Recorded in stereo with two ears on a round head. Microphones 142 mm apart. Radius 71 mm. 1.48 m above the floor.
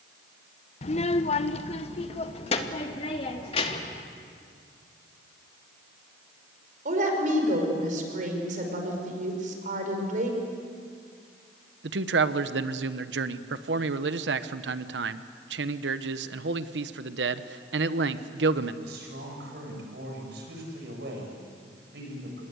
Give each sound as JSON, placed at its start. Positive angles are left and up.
{"t": 0.8, "sound": "a child speaking", "side_deg": 40, "distance_m": 0.7}
{"t": 6.8, "sound": "a woman speaking", "side_deg": -55, "distance_m": 5.5}
{"t": 11.8, "sound": "a man speaking", "side_deg": -80, "distance_m": 1.0}
{"t": 18.8, "sound": "a man speaking", "side_deg": -75, "distance_m": 7.0}